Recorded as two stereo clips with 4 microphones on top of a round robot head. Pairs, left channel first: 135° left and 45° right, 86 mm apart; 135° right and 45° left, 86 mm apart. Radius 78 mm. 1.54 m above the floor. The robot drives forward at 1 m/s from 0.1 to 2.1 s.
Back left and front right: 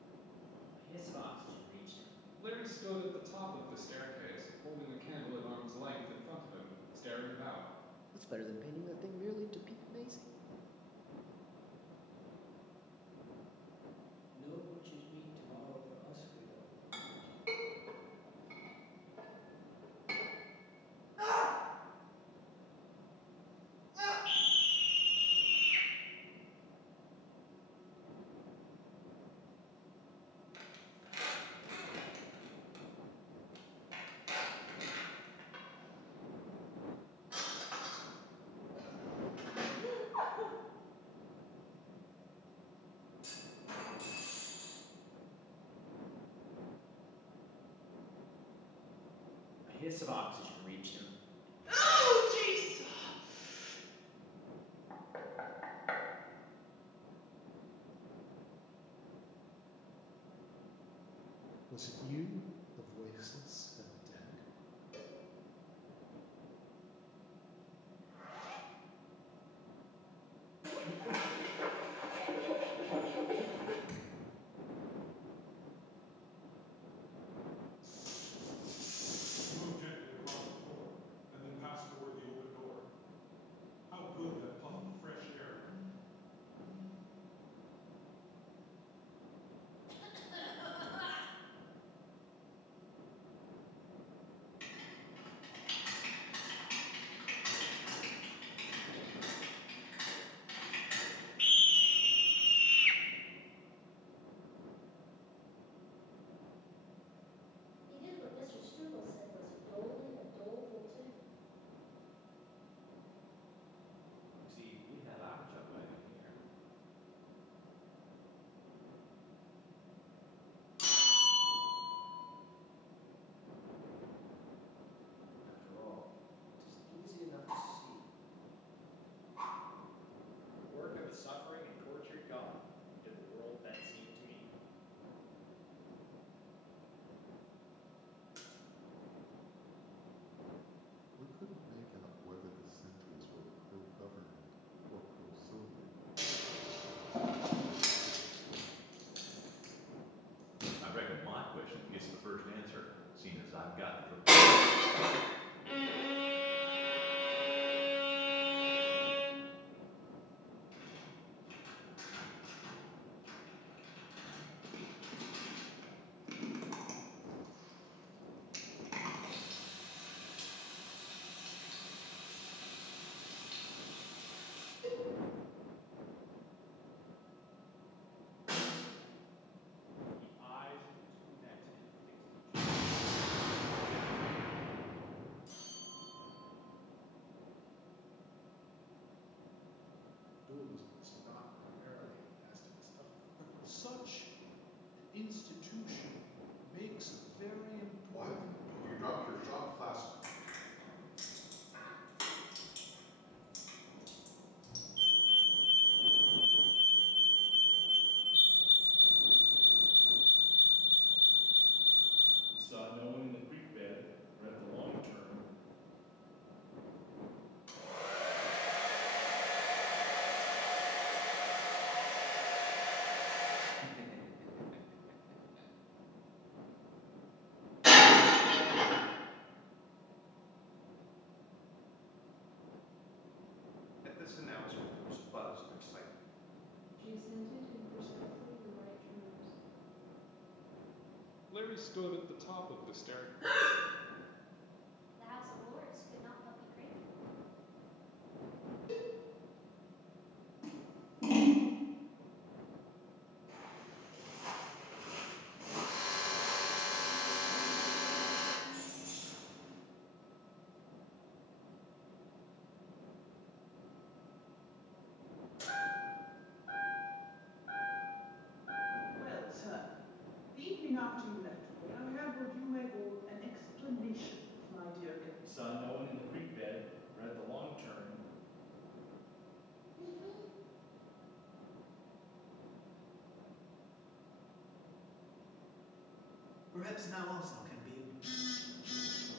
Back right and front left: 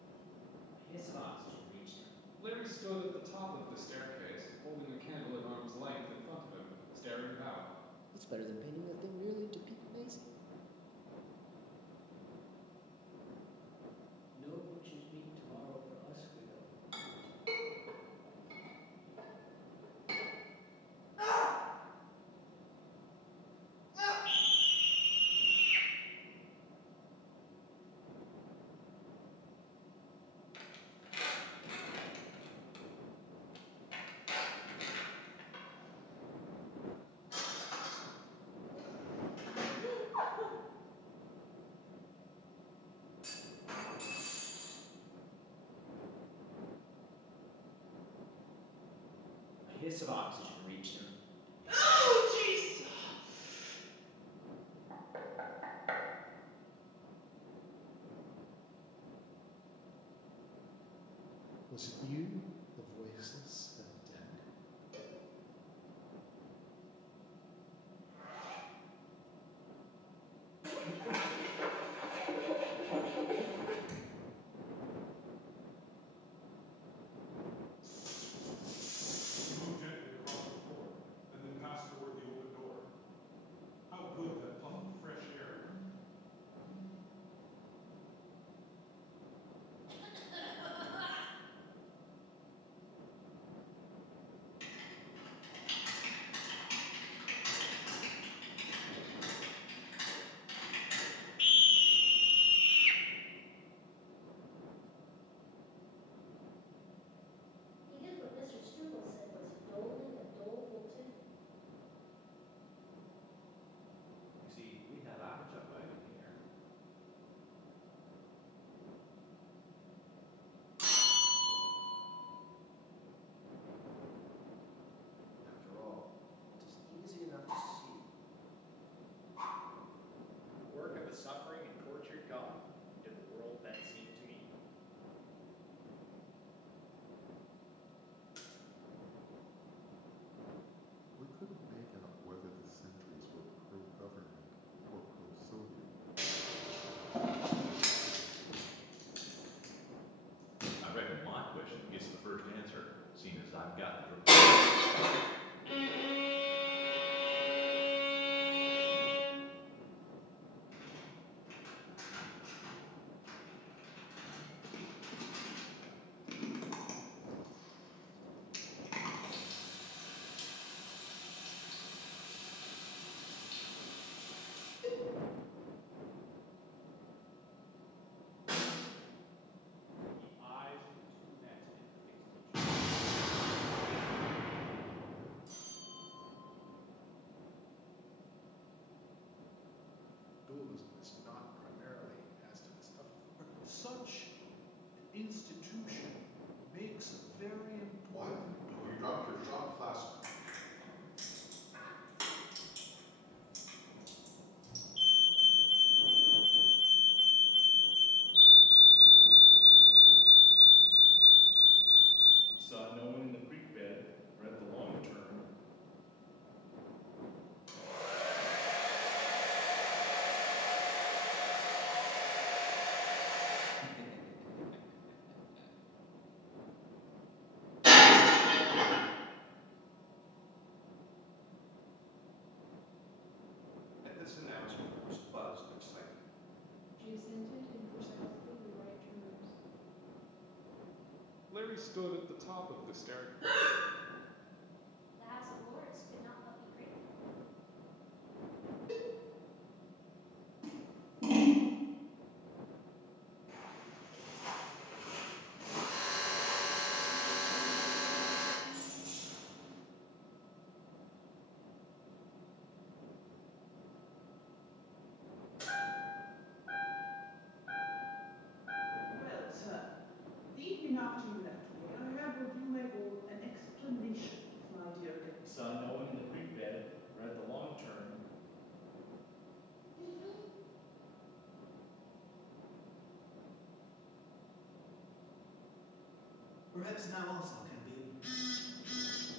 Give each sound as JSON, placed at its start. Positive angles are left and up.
{"t": 0.8, "sound": "a man speaking", "azimuth_deg": -85, "distance_m": 3.5}
{"t": 2.4, "sound": "a man speaking", "azimuth_deg": 5, "distance_m": 1.9}
{"t": 8.1, "sound": "a man speaking", "azimuth_deg": 30, "distance_m": 0.5}
{"t": 14.3, "sound": "a man speaking", "azimuth_deg": 155, "distance_m": 1.8}
{"t": 16.9, "sound": "a clink", "azimuth_deg": 20, "distance_m": 1.6}
{"t": 21.2, "sound": "a shout", "azimuth_deg": -95, "distance_m": 0.9}
{"t": 24.2, "sound": "a scream", "azimuth_deg": 155, "distance_m": 0.7}
{"t": 30.5, "sound": "a squeak", "azimuth_deg": -95, "distance_m": 0.9}
{"t": 35.5, "sound": "a drawer", "azimuth_deg": -120, "distance_m": 2.5}
{"t": 39.8, "sound": "laughter", "azimuth_deg": -175, "distance_m": 0.6}
{"t": 43.2, "sound": "a clunk", "azimuth_deg": 145, "distance_m": 2.5}
{"t": 49.7, "sound": "a man speaking", "azimuth_deg": 20, "distance_m": 1.3}
{"t": 51.6, "sound": "a shout", "azimuth_deg": 50, "distance_m": 1.8}
{"t": 54.9, "sound": "knocking", "azimuth_deg": 65, "distance_m": 1.1}
{"t": 61.7, "sound": "a man speaking", "azimuth_deg": -170, "distance_m": 0.6}
{"t": 64.9, "sound": "a cowbell", "azimuth_deg": 65, "distance_m": 1.4}
{"t": 68.0, "sound": "a zipper", "azimuth_deg": 40, "distance_m": 0.8}
{"t": 70.6, "sound": "dishes clattering", "azimuth_deg": 0, "distance_m": 0.5}
{"t": 73.9, "sound": "a thud", "azimuth_deg": 25, "distance_m": 3.5}
{"t": 77.8, "sound": "tape being pulled", "azimuth_deg": -175, "distance_m": 3.0}
{"t": 79.5, "sound": "a man speaking", "azimuth_deg": 180, "distance_m": 2.5}
{"t": 84.6, "sound": "a phone buzzing", "azimuth_deg": -140, "distance_m": 3.5}
{"t": 89.9, "sound": "a cough", "azimuth_deg": 80, "distance_m": 1.8}
{"t": 94.6, "sound": "writing", "azimuth_deg": -150, "distance_m": 2.5}
{"t": 101.4, "sound": "a scream", "azimuth_deg": -150, "distance_m": 0.7}
{"t": 107.9, "sound": "a woman speaking", "azimuth_deg": 160, "distance_m": 3.0}
{"t": 114.4, "sound": "a man speaking", "azimuth_deg": -25, "distance_m": 0.8}
{"t": 120.8, "sound": "a bell", "azimuth_deg": 115, "distance_m": 1.1}
{"t": 125.4, "sound": "a man speaking", "azimuth_deg": 135, "distance_m": 1.5}
{"t": 127.5, "sound": "a whoosh", "azimuth_deg": -125, "distance_m": 3.5}
{"t": 130.6, "sound": "a man speaking", "azimuth_deg": 125, "distance_m": 1.4}
{"t": 133.7, "sound": "a clink", "azimuth_deg": 10, "distance_m": 1.3}
{"t": 138.3, "sound": "a splash", "azimuth_deg": -95, "distance_m": 0.6}
{"t": 141.2, "sound": "a man speaking", "azimuth_deg": -15, "distance_m": 0.6}
{"t": 146.2, "sound": "scissors", "azimuth_deg": -15, "distance_m": 0.6}
{"t": 148.3, "sound": "chewing", "azimuth_deg": -70, "distance_m": 2.5}
{"t": 150.8, "sound": "a man speaking", "azimuth_deg": -105, "distance_m": 0.9}
{"t": 154.3, "sound": "breaking glass", "azimuth_deg": -120, "distance_m": 0.6}
{"t": 155.7, "sound": "a violin", "azimuth_deg": -150, "distance_m": 0.8}
{"t": 160.7, "sound": "a rattle", "azimuth_deg": 165, "distance_m": 1.5}
{"t": 164.6, "sound": "chewing", "azimuth_deg": -95, "distance_m": 1.1}
{"t": 169.3, "sound": "frying", "azimuth_deg": -125, "distance_m": 2.0}
{"t": 174.8, "sound": "a cowbell", "azimuth_deg": -90, "distance_m": 3.0}
{"t": 178.5, "sound": "a snare drum", "azimuth_deg": 10, "distance_m": 2.5}
{"t": 180.2, "sound": "a man speaking", "azimuth_deg": 70, "distance_m": 1.2}
{"t": 182.5, "sound": "an explosion", "azimuth_deg": -45, "distance_m": 1.3}
{"t": 185.5, "sound": "a bell", "azimuth_deg": 90, "distance_m": 2.0}
{"t": 190.5, "sound": "a man speaking", "azimuth_deg": -45, "distance_m": 1.1}
{"t": 193.4, "sound": "a man speaking", "azimuth_deg": 160, "distance_m": 1.1}
{"t": 198.1, "sound": "a man speaking", "azimuth_deg": 80, "distance_m": 2.5}
{"t": 200.2, "sound": "crushing", "azimuth_deg": 95, "distance_m": 2.5}
{"t": 205.0, "sound": "a fire alarm", "azimuth_deg": -35, "distance_m": 1.2}
{"t": 208.3, "sound": "a fire alarm", "azimuth_deg": -75, "distance_m": 0.7}
{"t": 212.5, "sound": "a man speaking", "azimuth_deg": -55, "distance_m": 1.9}
{"t": 217.7, "sound": "a hair dryer", "azimuth_deg": -155, "distance_m": 2.5}
{"t": 223.8, "sound": "laughter", "azimuth_deg": -120, "distance_m": 0.9}
{"t": 227.8, "sound": "breaking glass", "azimuth_deg": 35, "distance_m": 0.9}
{"t": 234.0, "sound": "a man speaking", "azimuth_deg": 65, "distance_m": 1.5}
{"t": 237.0, "sound": "a woman speaking", "azimuth_deg": -80, "distance_m": 1.3}
{"t": 241.5, "sound": "a man speaking", "azimuth_deg": 105, "distance_m": 0.5}
{"t": 243.4, "sound": "breathing", "azimuth_deg": 35, "distance_m": 1.0}
{"t": 245.2, "sound": "a woman speaking", "azimuth_deg": -125, "distance_m": 2.5}
{"t": 248.9, "sound": "a cowbell", "azimuth_deg": 115, "distance_m": 1.7}
{"t": 250.6, "sound": "scissors", "azimuth_deg": 80, "distance_m": 1.8}
{"t": 253.5, "sound": "footsteps", "azimuth_deg": -75, "distance_m": 1.6}
{"t": 255.8, "sound": "a drill", "azimuth_deg": 165, "distance_m": 2.5}
{"t": 258.6, "sound": "keys jangling", "azimuth_deg": 15, "distance_m": 0.5}
{"t": 265.6, "sound": "a chime", "azimuth_deg": 155, "distance_m": 2.5}
{"t": 269.2, "sound": "a woman speaking", "azimuth_deg": -145, "distance_m": 3.5}
{"t": 275.4, "sound": "a man speaking", "azimuth_deg": -120, "distance_m": 3.5}
{"t": 280.0, "sound": "a child speaking", "azimuth_deg": -90, "distance_m": 3.0}
{"t": 286.7, "sound": "a man speaking", "azimuth_deg": -130, "distance_m": 1.7}
{"t": 288.2, "sound": "a phone buzzing", "azimuth_deg": 155, "distance_m": 0.7}